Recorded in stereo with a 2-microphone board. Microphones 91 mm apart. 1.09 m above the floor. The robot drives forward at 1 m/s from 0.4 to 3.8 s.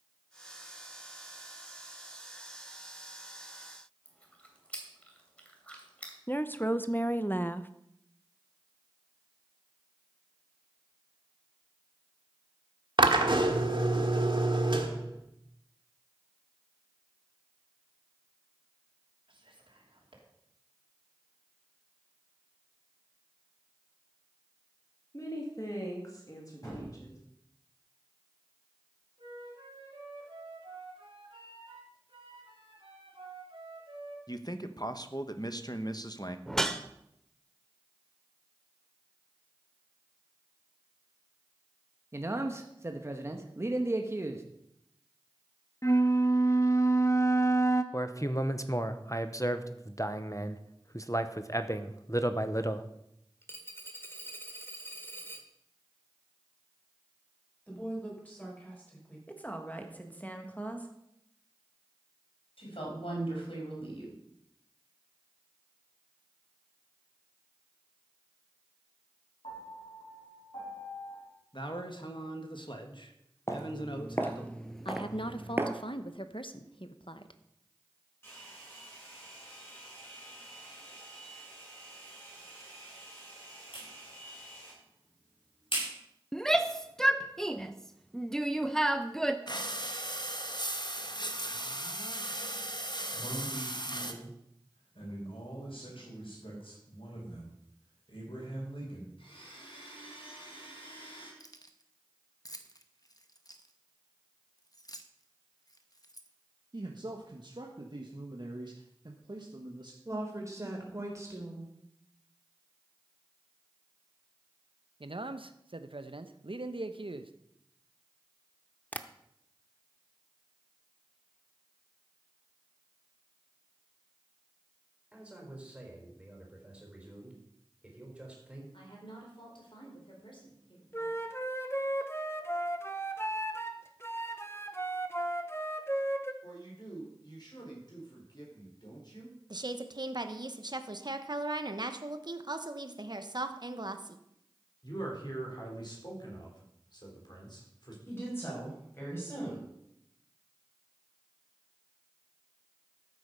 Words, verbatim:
Nurse Rosemary laughed. "Many thanks," answered the agent. "You think it possible that Mister and Missus Lang..." "Gendarmes," said the president, "lead in the accused." For a few moments more, I observed the dying man, whose life was ebbing little by little. The boy looked sarcastically. "It's all right," said Santa Claus. She felt wonderfully relieved. Bowers hung on to the sledge. Evans and Oates handled. "I have not a fault to find with her person," he replied. "Mister Penis, do you have good..." And in all essential respects, one of them, Abraham Lincoln. He himself constructed these luminaries and placed them in the... Lawford sat quite still. "Gendarmes," said the president, "lead in the accused." "As I was saying," the other professor resumed, "if you'll just think..." "I have not a fault to find with her person," he replied. "Or you do, you surely do forgive me, don't you?" "The shades obtained by the use of Scheffler's hair color line are natural looking, also leaves the hair soft and glossy." "You are here highly spoken of," said the prince. For he did so very soon.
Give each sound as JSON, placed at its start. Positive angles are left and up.
{"t": 4.0, "sound": "chewing", "side_deg": 10, "distance_m": 2.5}
{"t": 6.3, "sound": "a woman speaking", "side_deg": 20, "distance_m": 0.6}
{"t": 13.0, "sound": "a drill", "side_deg": -60, "distance_m": 1.4}
{"t": 19.3, "sound": "whispering", "side_deg": -75, "distance_m": 3.0}
{"t": 25.1, "sound": "a woman speaking", "side_deg": 40, "distance_m": 2.0}
{"t": 26.6, "sound": "a gunshot", "side_deg": 40, "distance_m": 7.5}
{"t": 29.2, "sound": "a flute", "side_deg": -70, "distance_m": 3.0}
{"t": 34.3, "sound": "a man speaking", "side_deg": 45, "distance_m": 0.9}
{"t": 36.5, "sound": "a whoosh", "side_deg": 5, "distance_m": 0.8}
{"t": 42.1, "sound": "a man speaking", "side_deg": -30, "distance_m": 1.1}
{"t": 45.8, "sound": "a flute", "side_deg": 35, "distance_m": 0.7}
{"t": 47.9, "sound": "a man speaking", "side_deg": 35, "distance_m": 0.8}
{"t": 53.4, "sound": "a dropped coin", "side_deg": 25, "distance_m": 1.4}
{"t": 57.7, "sound": "a woman speaking", "side_deg": 15, "distance_m": 6.0}
{"t": 59.3, "sound": "a woman speaking", "side_deg": 20, "distance_m": 1.7}
{"t": 62.6, "sound": "a woman speaking", "side_deg": 90, "distance_m": 5.0}
{"t": 69.4, "sound": "a piano", "side_deg": 75, "distance_m": 6.0}
{"t": 71.5, "sound": "a man speaking", "side_deg": 60, "distance_m": 1.6}
{"t": 73.5, "sound": "footsteps", "side_deg": 30, "distance_m": 1.7}
{"t": 74.8, "sound": "a woman speaking", "side_deg": 70, "distance_m": 0.9}
{"t": 78.2, "sound": "a hair dryer", "side_deg": 25, "distance_m": 8.0}
{"t": 83.7, "sound": "a clap", "side_deg": 70, "distance_m": 7.0}
{"t": 86.3, "sound": "a shout", "side_deg": 5, "distance_m": 0.5}
{"t": 89.5, "sound": "breathing", "side_deg": 50, "distance_m": 1.1}
{"t": 93.1, "sound": "a man speaking", "side_deg": 85, "distance_m": 4.5}
{"t": 99.2, "sound": "a blender", "side_deg": 80, "distance_m": 6.0}
{"t": 101.4, "sound": "keys jangling", "side_deg": 45, "distance_m": 1.0}
{"t": 106.7, "sound": "a man speaking", "side_deg": -55, "distance_m": 1.3}
{"t": 110.0, "sound": "a woman speaking", "side_deg": -35, "distance_m": 3.5}
{"t": 115.0, "sound": "a man speaking", "side_deg": -75, "distance_m": 0.9}
{"t": 118.9, "sound": "tapping", "side_deg": 20, "distance_m": 0.7}
{"t": 125.1, "sound": "a man speaking", "side_deg": -15, "distance_m": 4.0}
{"t": 128.7, "sound": "a woman speaking", "side_deg": 70, "distance_m": 4.5}
{"t": 130.9, "sound": "a flute", "side_deg": 25, "distance_m": 0.9}
{"t": 136.4, "sound": "a man speaking", "side_deg": 50, "distance_m": 4.5}
{"t": 139.5, "sound": "a woman speaking", "side_deg": -50, "distance_m": 1.0}
{"t": 144.8, "sound": "a man speaking", "side_deg": 55, "distance_m": 4.0}
{"t": 148.1, "sound": "a woman speaking", "side_deg": 25, "distance_m": 6.5}